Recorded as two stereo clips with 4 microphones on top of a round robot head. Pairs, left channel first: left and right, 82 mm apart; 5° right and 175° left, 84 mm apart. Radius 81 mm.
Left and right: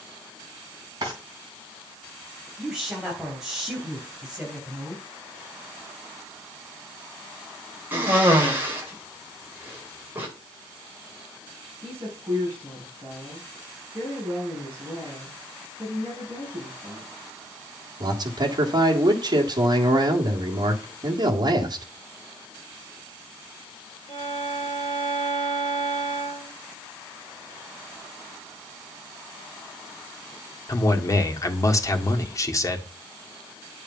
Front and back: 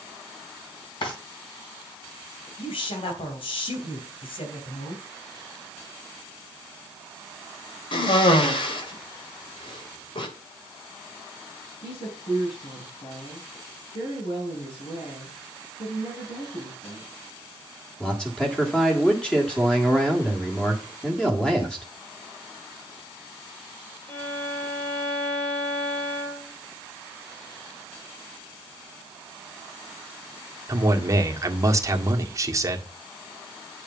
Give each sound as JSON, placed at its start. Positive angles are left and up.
{"t": 1.0, "sound": "a drawer", "azimuth_deg": -40, "distance_m": 3.5}
{"t": 2.6, "sound": "a woman speaking", "azimuth_deg": -5, "distance_m": 3.5}
{"t": 7.9, "sound": "a cough", "azimuth_deg": -25, "distance_m": 2.5}
{"t": 11.8, "sound": "a woman speaking", "azimuth_deg": -20, "distance_m": 4.5}
{"t": 18.0, "sound": "a man speaking", "azimuth_deg": -85, "distance_m": 1.9}
{"t": 24.1, "sound": "a violin", "azimuth_deg": 50, "distance_m": 7.0}
{"t": 30.7, "sound": "a man speaking", "azimuth_deg": 130, "distance_m": 1.8}